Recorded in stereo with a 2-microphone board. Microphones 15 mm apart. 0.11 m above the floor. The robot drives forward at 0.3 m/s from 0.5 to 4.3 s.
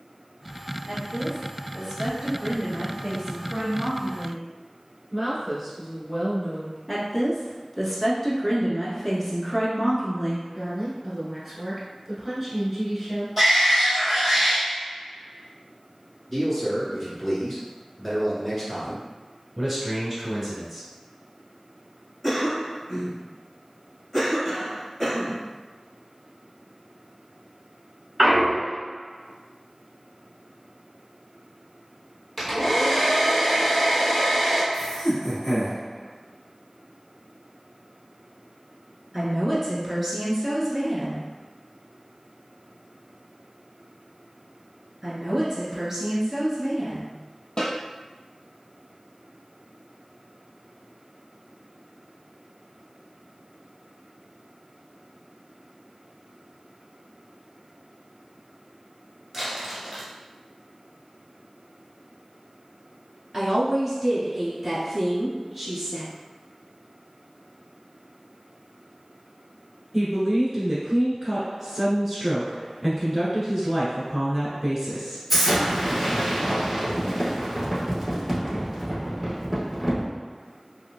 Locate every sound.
0.9 s a woman speaking: 30° right (ahead or behind), 1.4 m; by 4.4 s 20° right (ahead or behind), 1.9 m
5.1 s a woman speaking: 10° left (ahead or behind), 1.2 m
6.9 s a woman speaking: 10° left (ahead or behind), 1.1 m
10.6 s a woman speaking: centre (ahead or behind), 1.3 m
13.4 s a shout: 5° right (ahead or behind), 1.2 m
16.3 s a man speaking: 5° left (ahead or behind), 1.3 m
19.6 s a man speaking: 5° right (ahead or behind), 1.3 m
22.2 s a cough: 10° left (ahead or behind), 1.2 m
28.2 s a clunk: 15° right (ahead or behind), 0.8 m
32.4 s a hair dryer: 20° left (ahead or behind), 1.3 m
34.7 s laughter: 25° left (ahead or behind), 1.4 m
39.1 s a woman speaking: centre (ahead or behind), 1.3 m
45.0 s a woman speaking: 30° right (ahead or behind), 1.5 m
47.6 s a snare drum: 55° left (ahead or behind), 0.9 m
59.3 s crumpling: 20° right (ahead or behind), 1.4 m
63.3 s a woman speaking: 20° right (ahead or behind), 1.5 m
69.9 s a woman speaking: 25° right (ahead or behind), 1.4 m
75.3 s an explosion: centre (ahead or behind), 1.6 m